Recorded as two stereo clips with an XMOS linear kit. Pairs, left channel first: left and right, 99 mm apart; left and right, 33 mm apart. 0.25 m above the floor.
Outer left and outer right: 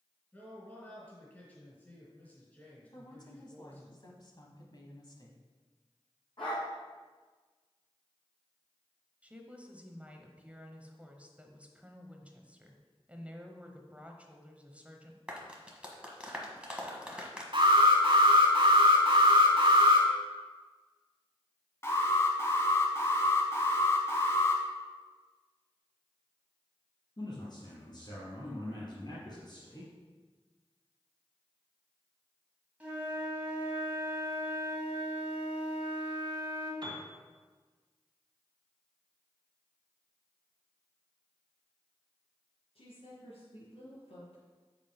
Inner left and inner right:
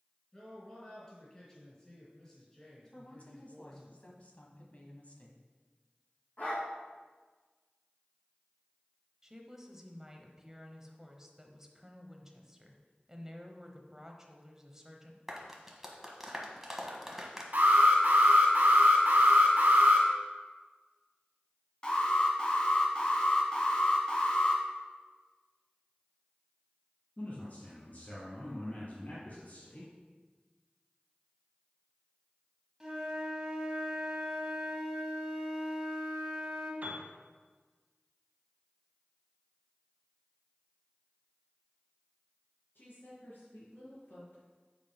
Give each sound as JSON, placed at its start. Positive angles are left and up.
{"t": 0.3, "sound": "a man speaking", "side_deg": 15, "distance_m": 3.5}
{"t": 2.9, "sound": "a woman speaking", "side_deg": 45, "distance_m": 1.5}
{"t": 6.4, "sound": "a dog barking", "side_deg": 50, "distance_m": 4.0}
{"t": 9.2, "sound": "a woman speaking", "side_deg": -15, "distance_m": 0.9}
{"t": 15.3, "sound": "a clap", "side_deg": -10, "distance_m": 1.4}
{"t": 17.5, "sound": "an alarm", "side_deg": -50, "distance_m": 2.5}
{"t": 21.8, "sound": "an alarm", "side_deg": 25, "distance_m": 1.4}
{"t": 27.2, "sound": "a man speaking", "side_deg": 45, "distance_m": 2.0}
{"t": 32.8, "sound": "a flute", "side_deg": -15, "distance_m": 1.8}
{"t": 36.8, "sound": "a piano", "side_deg": -45, "distance_m": 2.0}
{"t": 42.8, "sound": "a woman speaking", "side_deg": 70, "distance_m": 4.0}